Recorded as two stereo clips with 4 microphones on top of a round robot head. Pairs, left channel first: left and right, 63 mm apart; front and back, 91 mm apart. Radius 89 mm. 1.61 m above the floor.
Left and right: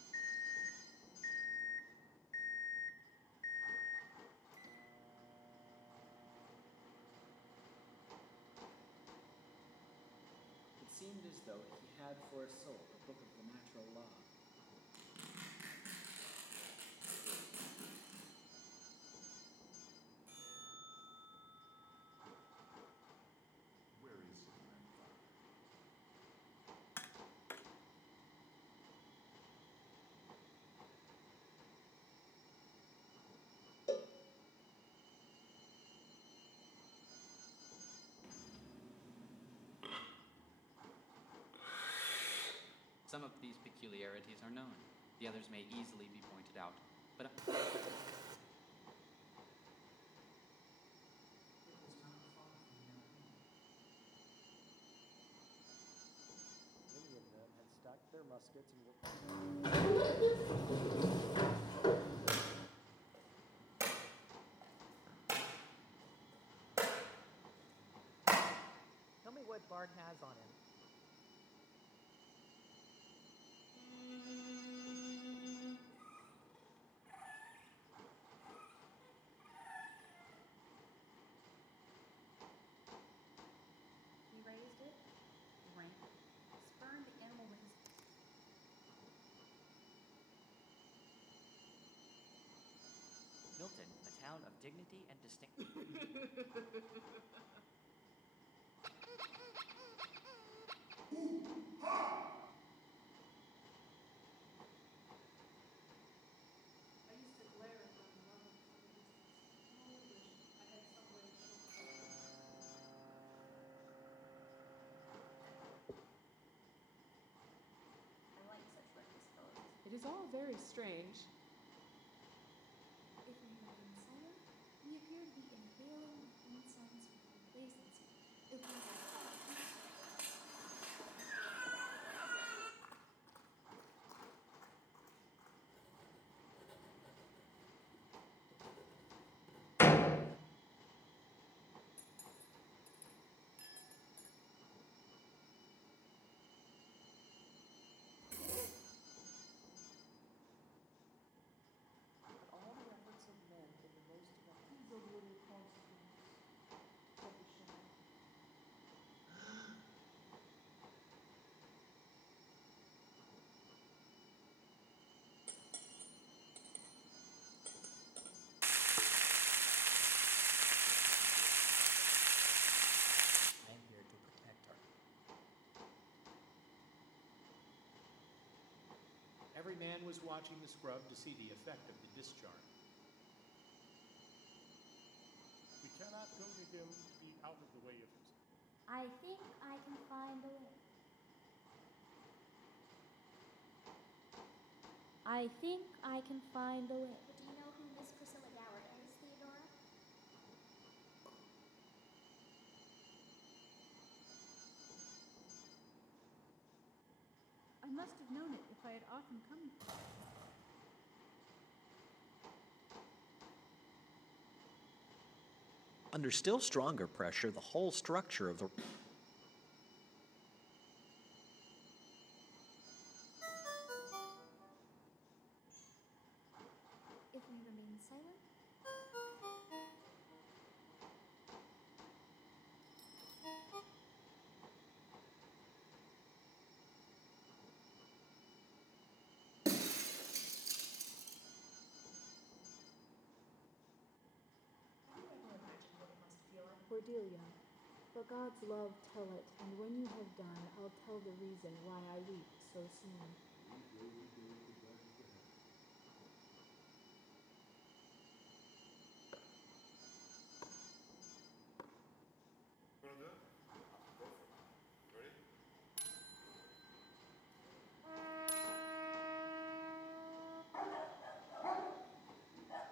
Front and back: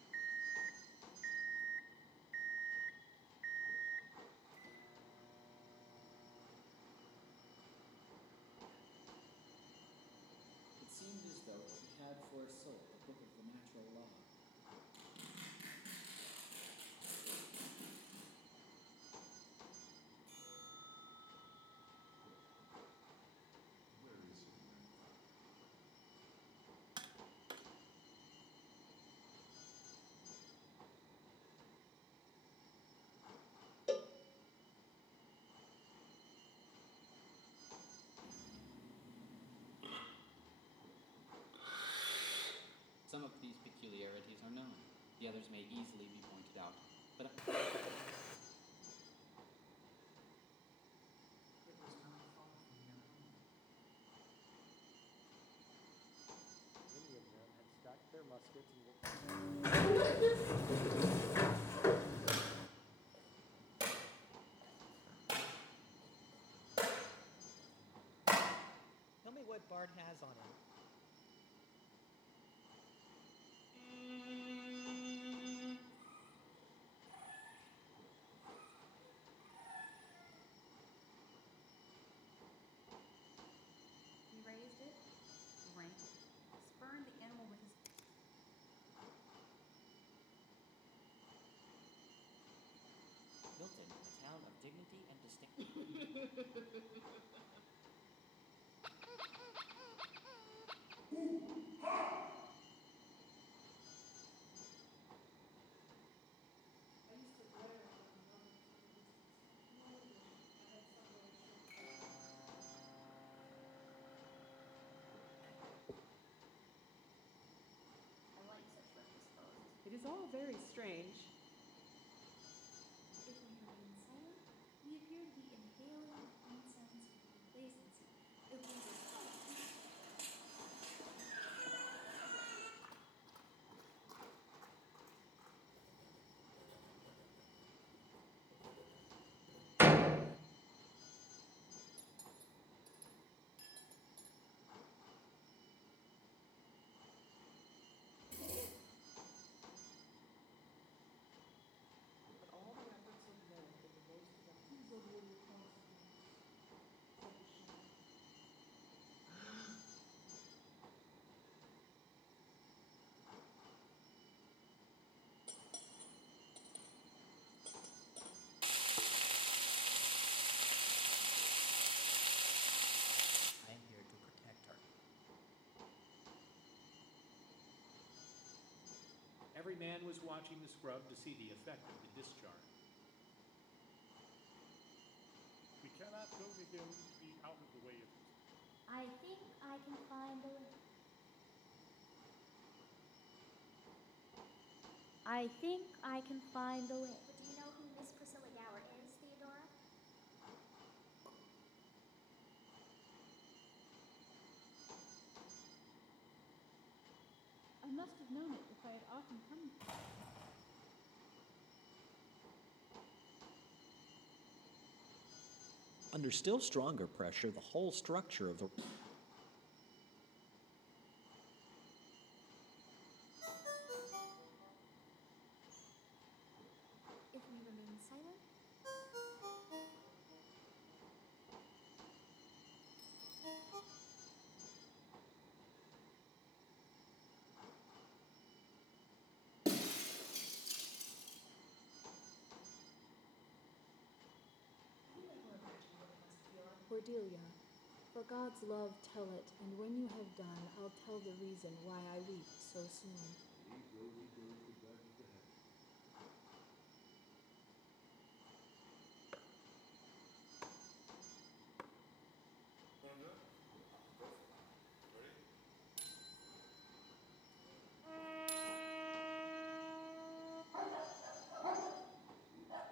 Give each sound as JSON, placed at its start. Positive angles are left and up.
{"t": 0.1, "sound": "an alarm clock", "azimuth_deg": 110, "distance_m": 1.2}
{"t": 4.5, "sound": "a microwave", "azimuth_deg": -115, "distance_m": 2.5}
{"t": 10.8, "sound": "a man speaking", "azimuth_deg": -160, "distance_m": 2.5}
{"t": 14.9, "sound": "tearing paper", "azimuth_deg": -145, "distance_m": 7.0}
{"t": 20.3, "sound": "a bell", "azimuth_deg": -145, "distance_m": 6.0}
{"t": 23.9, "sound": "a man speaking", "azimuth_deg": -140, "distance_m": 4.5}
{"t": 27.0, "sound": "tapping", "azimuth_deg": 145, "distance_m": 1.0}
{"t": 33.9, "sound": "a cowbell", "azimuth_deg": 95, "distance_m": 0.8}
{"t": 38.2, "sound": "breathing", "azimuth_deg": -170, "distance_m": 5.0}
{"t": 40.1, "sound": "breathing", "azimuth_deg": 140, "distance_m": 3.0}
{"t": 43.1, "sound": "a man speaking", "azimuth_deg": 170, "distance_m": 2.5}
{"t": 47.4, "sound": "a cough", "azimuth_deg": -80, "distance_m": 1.7}
{"t": 51.6, "sound": "a woman speaking", "azimuth_deg": 130, "distance_m": 7.5}
{"t": 56.9, "sound": "a man speaking", "azimuth_deg": -100, "distance_m": 1.3}
{"t": 59.0, "sound": "a sliding door", "azimuth_deg": 60, "distance_m": 0.7}
{"t": 62.3, "sound": "hammering", "azimuth_deg": -130, "distance_m": 9.0}
{"t": 69.2, "sound": "a man speaking", "azimuth_deg": -15, "distance_m": 0.6}
{"t": 73.7, "sound": "a violin", "azimuth_deg": 90, "distance_m": 3.0}
{"t": 75.9, "sound": "a squeak", "azimuth_deg": 165, "distance_m": 4.0}
{"t": 84.3, "sound": "a woman speaking", "azimuth_deg": -65, "distance_m": 1.5}
{"t": 87.8, "sound": "a finger snap", "azimuth_deg": -30, "distance_m": 1.0}
{"t": 93.6, "sound": "a man speaking", "azimuth_deg": 165, "distance_m": 1.9}
{"t": 95.6, "sound": "laughter", "azimuth_deg": -130, "distance_m": 1.6}
{"t": 98.8, "sound": "a squeak", "azimuth_deg": -105, "distance_m": 0.5}
{"t": 101.1, "sound": "a shout", "azimuth_deg": -110, "distance_m": 2.0}
{"t": 107.1, "sound": "a woman speaking", "azimuth_deg": -170, "distance_m": 5.5}
{"t": 111.7, "sound": "a microwave", "azimuth_deg": -90, "distance_m": 6.0}
{"t": 115.9, "sound": "a dropped coin", "azimuth_deg": 55, "distance_m": 1.0}
{"t": 118.4, "sound": "a woman speaking", "azimuth_deg": 130, "distance_m": 4.0}
{"t": 119.8, "sound": "a woman speaking", "azimuth_deg": -105, "distance_m": 1.5}
{"t": 123.3, "sound": "a woman speaking", "azimuth_deg": -110, "distance_m": 3.0}
{"t": 128.6, "sound": "a baby crying", "azimuth_deg": -155, "distance_m": 2.5}
{"t": 132.8, "sound": "footsteps", "azimuth_deg": 145, "distance_m": 3.0}
{"t": 135.7, "sound": "writing", "azimuth_deg": 170, "distance_m": 6.0}
{"t": 139.8, "sound": "a door slam", "azimuth_deg": 125, "distance_m": 0.5}
{"t": 142.0, "sound": "cutlery clinking", "azimuth_deg": 140, "distance_m": 2.0}
{"t": 143.6, "sound": "a clink", "azimuth_deg": -145, "distance_m": 9.5}
{"t": 148.2, "sound": "a zipper", "azimuth_deg": -140, "distance_m": 2.0}
{"t": 152.4, "sound": "a woman speaking", "azimuth_deg": -100, "distance_m": 3.0}
{"t": 154.7, "sound": "a woman speaking", "azimuth_deg": -155, "distance_m": 3.0}
{"t": 159.3, "sound": "a gasp", "azimuth_deg": -75, "distance_m": 1.4}
{"t": 165.5, "sound": "cutlery clinking", "azimuth_deg": -130, "distance_m": 1.0}
{"t": 168.6, "sound": "frying", "azimuth_deg": -135, "distance_m": 0.5}
{"t": 173.6, "sound": "a man speaking", "azimuth_deg": -65, "distance_m": 1.2}
{"t": 179.5, "sound": "a man speaking", "azimuth_deg": -110, "distance_m": 1.8}
{"t": 185.8, "sound": "a man speaking", "azimuth_deg": -105, "distance_m": 1.2}
{"t": 188.9, "sound": "a woman speaking", "azimuth_deg": -125, "distance_m": 2.0}
{"t": 195.2, "sound": "a woman speaking", "azimuth_deg": -80, "distance_m": 0.5}
{"t": 197.3, "sound": "a woman speaking", "azimuth_deg": 120, "distance_m": 4.0}
{"t": 201.2, "sound": "a pop", "azimuth_deg": 140, "distance_m": 8.0}
{"t": 207.8, "sound": "a woman speaking", "azimuth_deg": -120, "distance_m": 0.9}
{"t": 209.8, "sound": "an explosion", "azimuth_deg": -80, "distance_m": 2.0}
{"t": 216.1, "sound": "a man speaking", "azimuth_deg": 175, "distance_m": 0.5}
{"t": 218.8, "sound": "a snare drum", "azimuth_deg": 160, "distance_m": 7.5}
{"t": 223.4, "sound": "a ringtone", "azimuth_deg": -155, "distance_m": 1.4}
{"t": 225.7, "sound": "a bird", "azimuth_deg": 145, "distance_m": 9.5}
{"t": 227.3, "sound": "a woman speaking", "azimuth_deg": 125, "distance_m": 1.5}
{"t": 228.8, "sound": "a ringtone", "azimuth_deg": 145, "distance_m": 0.5}
{"t": 232.8, "sound": "a bell", "azimuth_deg": -80, "distance_m": 3.5}
{"t": 239.7, "sound": "breaking glass", "azimuth_deg": -120, "distance_m": 3.0}
{"t": 245.1, "sound": "a woman speaking", "azimuth_deg": -120, "distance_m": 7.0}
{"t": 246.9, "sound": "a woman speaking", "azimuth_deg": 40, "distance_m": 0.6}
{"t": 253.5, "sound": "a man speaking", "azimuth_deg": 95, "distance_m": 4.0}
{"t": 259.3, "sound": "chopping", "azimuth_deg": 95, "distance_m": 1.3}
{"t": 263.0, "sound": "a bicycle bell", "azimuth_deg": 155, "distance_m": 4.0}
{"t": 268.0, "sound": "a trumpet", "azimuth_deg": -100, "distance_m": 1.3}
{"t": 270.7, "sound": "a dog barking", "azimuth_deg": 140, "distance_m": 5.0}